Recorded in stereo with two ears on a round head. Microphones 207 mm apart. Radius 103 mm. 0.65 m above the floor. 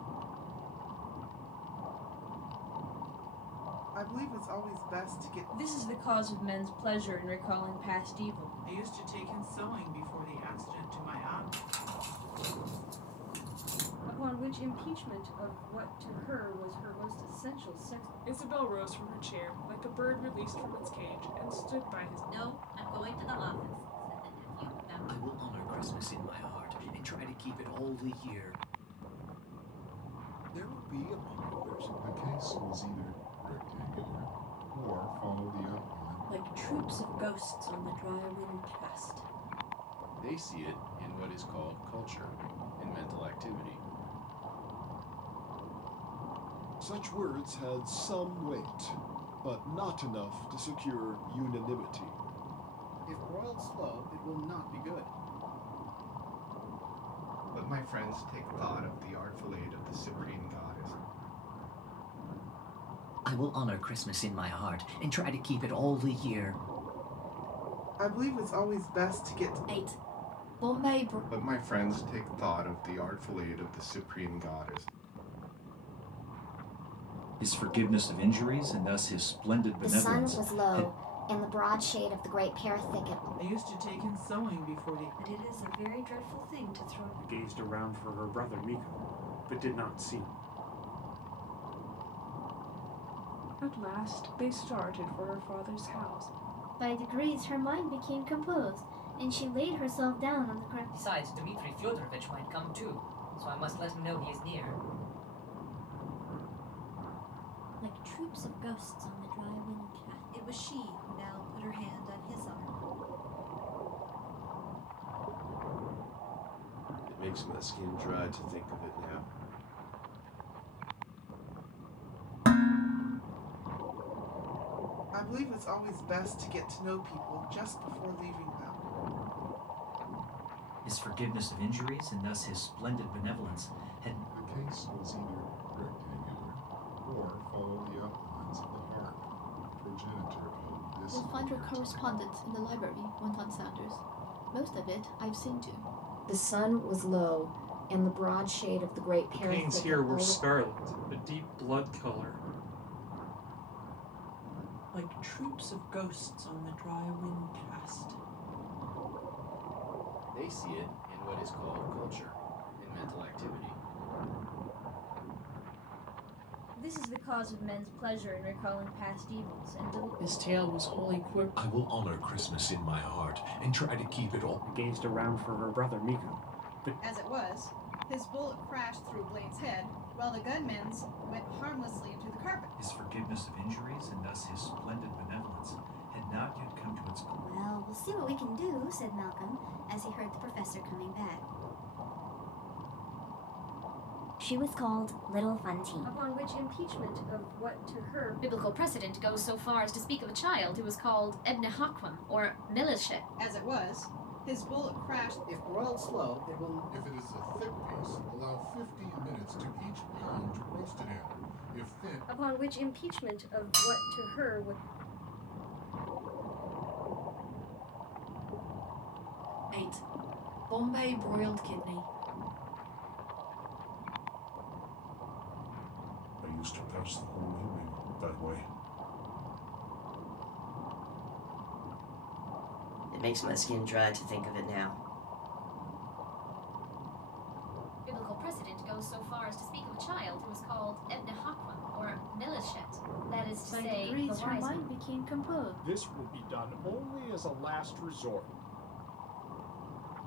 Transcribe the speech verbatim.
I believe it's always best to get... This is the cause of men's pleasure in recalling past evil. I used to take in sewing before the accident to my aunt. Upon which impeachment of what to her was her most essential sex... Isabel rose from her chair, like a bird released from its cage, and stood by his... No, I'm going to the office, said the nephew. I will honor Christmas in my heart, and try to keep it all the year. There will be a moment where the case was either rectangular or follow the outline. Like troops of ghosts on the dry wind past. They see it in what is called culture, in mental activity. Such words had some weight, but not enough to secure unanimity. If broiled slow, it will not be good. But my friends take thought of the artful aid of the supreme goddess. I will honor Christmas in my heart, and try to keep it all the year. I believe it's always best to get... Eight. Bombay... But my friends take thought of the artful aid of the supreme goddess. His forgiveness of injuries, and thus his splendid benevolence... The sun was low, had... in the broad shade of the great pear thicket. I used to take in sewing before the... And it is a very dreadful thing to throw... She gazed around for her brother Miko, but did not see him. At last, they started for her father's house. By degrees, her mind became composed, and she laid herself down on the ground. Besides, Dmitri Fyodorovich might come too, so I must let him know he is near. Like troops of ghosts on the dry wind path. It was she who now put her hand on his arm. It makes my skin dry to think of it now. I believe it's always best to get to know people just before leaving them. His forgiveness of injuries, and thus his splendid benevolence, had... The case was either rectangular or follow the outlines of the heart, progenitor of this... You'll find your correspondence in the library, went on Sanders. Most of it I've seen to. The sun was low, and the broad shade of the great pear... The panes here were scarlet, a deep blood color. Like troops of ghosts on the dry wind past. They see it in what is called culture, in mental activity. This is the cause of men's pleasure in recalling past evils, and this tale was wholly quick. I will honor Christmas in my heart, and try to keep it all. Gazed around for her brother Miko, but... As it was, his bullet crashed through Blade's head, while the gunman's went harmlessly into the carpet. His forgiveness of injuries, and thus his splendid benevolence, had not yet come to its goal. Well, we'll see what we can do, said Malcolm, as he heard the professor coming back. She was called Little Fantine. Upon which impeachment of what to her... Biblical precedent goes so far as to speak of a child who was called Ebne Hakwam, or Melisheh. As it was, his bullet crashed. If broiled slow, it will... If it is a thick piece, allow fifteen minutes to each pound to roast it in. If thin... Upon which impeachment of what to her would... Eight. Bombay broiled kidney. I used to pass the whole evening that way. It makes my skin dry to think of it now. Biblical precedent goes so far as to speak of a child who was called Ebne Hakwam, or Melisheh. That is to By say, degrees, the her mind became composed. This will be done only as a last resort.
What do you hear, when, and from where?
4.0 s a woman speaking: 10° right (ahead or behind), 0.7 m
5.5 s a woman speaking: 25° left (ahead or behind), 1.1 m
8.7 s a woman speaking: 50° right (ahead or behind), 1.6 m
11.5 s a squeak: 15° right (ahead or behind), 0.6 m
14.1 s a woman speaking: 25° right (ahead or behind), 0.8 m
18.3 s a woman speaking: 45° left (ahead or behind), 0.8 m
22.3 s a woman speaking: 55° right (ahead or behind), 1.5 m
25.1 s a man speaking: 35° left (ahead or behind), 0.8 m
30.5 s a man speaking: 25° left (ahead or behind), 0.7 m
32.0 s a man speaking: 20° right (ahead or behind), 1.6 m
36.3 s a woman speaking: 20° right (ahead or behind), 1.0 m
40.2 s a man speaking: centre (ahead or behind), 0.9 m
46.8 s a man speaking: 5° right (ahead or behind), 0.5 m
53.1 s a man speaking: 40° right (ahead or behind), 0.9 m
57.5 s a man speaking: 50° right (ahead or behind), 1.2 m
63.2 s a man speaking: centre (ahead or behind), 0.5 m
68.0 s a woman speaking: 10° right (ahead or behind), 1.3 m
69.7 s a woman speaking: 25° right (ahead or behind), 1.0 m
71.3 s a man speaking: centre (ahead or behind), 1.3 m
77.4 s a man speaking: 20° right (ahead or behind), 0.7 m
79.8 s a woman speaking: 20° left (ahead or behind), 0.9 m
83.4 s a woman speaking: 5° right (ahead or behind), 0.9 m
85.2 s a woman speaking: 55° right (ahead or behind), 1.6 m
87.2 s a man speaking: 10° left (ahead or behind), 0.8 m
93.6 s a woman speaking: centre (ahead or behind), 0.6 m
96.8 s a woman speaking: 20° right (ahead or behind), 0.9 m
100.9 s a man speaking: 15° right (ahead or behind), 1.7 m
107.8 s a woman speaking: 25° right (ahead or behind), 0.6 m
110.3 s a woman speaking: centre (ahead or behind), 1.5 m
117.1 s a man speaking: 25° left (ahead or behind), 1.0 m
122.5 s dishes clattering: 45° right (ahead or behind), 0.5 m
125.1 s a woman speaking: 25° right (ahead or behind), 1.4 m
130.8 s a man speaking: 20° right (ahead or behind), 1.7 m
134.3 s a man speaking: 60° right (ahead or behind), 1.4 m
141.1 s a woman speaking: 20° left (ahead or behind), 0.5 m
146.3 s a woman speaking: 30° right (ahead or behind), 1.1 m
149.3 s a man speaking: 15° right (ahead or behind), 1.3 m
154.9 s a woman speaking: 5° left (ahead or behind), 1.2 m
160.3 s a man speaking: 10° right (ahead or behind), 1.3 m
166.8 s a woman speaking: 10° right (ahead or behind), 0.7 m
170.2 s a woman speaking: 35° right (ahead or behind), 0.7 m
171.6 s a man speaking: 25° left (ahead or behind), 0.8 m
174.7 s a man speaking: 20° right (ahead or behind), 0.5 m
177.0 s a woman speaking: 10° left (ahead or behind), 0.8 m
182.8 s a man speaking: 40° right (ahead or behind), 1.7 m
187.4 s a woman speaking: 45° left (ahead or behind), 0.8 m
194.4 s a woman speaking: centre (ahead or behind), 0.5 m
196.0 s a woman speaking: 45° right (ahead or behind), 1.1 m
198.4 s a woman speaking: 50° left (ahead or behind), 0.9 m
203.4 s a woman speaking: 25° left (ahead or behind), 0.8 m
205.5 s a man speaking: 25° right (ahead or behind), 1.2 m
206.9 s a man speaking: 45° right (ahead or behind), 1.8 m
212.3 s a woman speaking: 40° left (ahead or behind), 0.7 m
213.7 s a bell: 35° right (ahead or behind), 1.1 m
219.7 s a woman speaking: 35° right (ahead or behind), 1.2 m
226.4 s a man speaking: 25° left (ahead or behind), 1.2 m
233.1 s a man speaking: 35° left (ahead or behind), 1.1 m
238.1 s a woman speaking: 55° right (ahead or behind), 1.7 m
243.7 s a woman speaking: 20° left (ahead or behind), 0.7 m
245.8 s a man speaking: 20° right (ahead or behind), 0.6 m